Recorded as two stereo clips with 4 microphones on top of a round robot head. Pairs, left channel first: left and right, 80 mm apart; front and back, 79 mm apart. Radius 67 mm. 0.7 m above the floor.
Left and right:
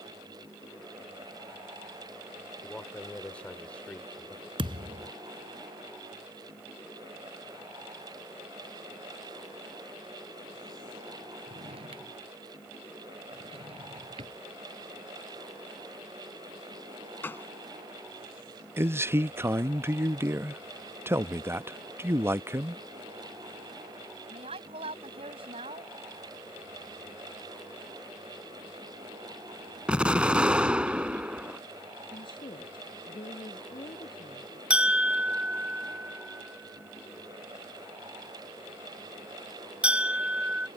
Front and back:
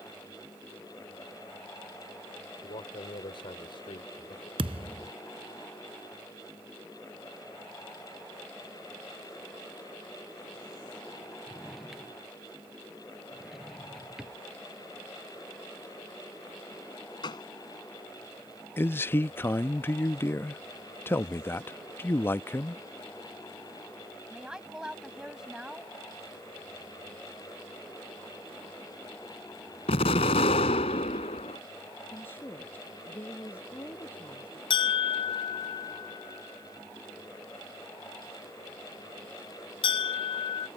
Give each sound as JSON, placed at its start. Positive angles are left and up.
{"t": 2.6, "sound": "a man speaking", "azimuth_deg": 15}
{"t": 4.6, "sound": "a thud", "azimuth_deg": -140}
{"t": 11.5, "sound": "a drawer", "azimuth_deg": -90}
{"t": 17.2, "sound": "a gunshot", "azimuth_deg": 25}
{"t": 18.8, "sound": "a man speaking", "azimuth_deg": -45}
{"t": 24.3, "sound": "a woman speaking", "azimuth_deg": -95}
{"t": 29.9, "sound": "an explosion", "azimuth_deg": -15}
{"t": 32.1, "sound": "a woman speaking", "azimuth_deg": 65}
{"t": 34.7, "sound": "a bell", "azimuth_deg": -15}